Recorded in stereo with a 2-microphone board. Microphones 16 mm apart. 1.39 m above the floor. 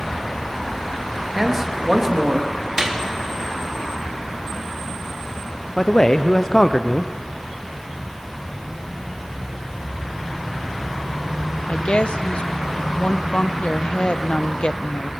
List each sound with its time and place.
1.4 s a man speaking: 15° right (ahead or behind), 1.9 m
2.8 s a clap: 40° right (ahead or behind), 2 m
5.8 s a man speaking: 30° left (ahead or behind), 0.5 m
11.7 s a woman speaking: 75° left (ahead or behind), 0.5 m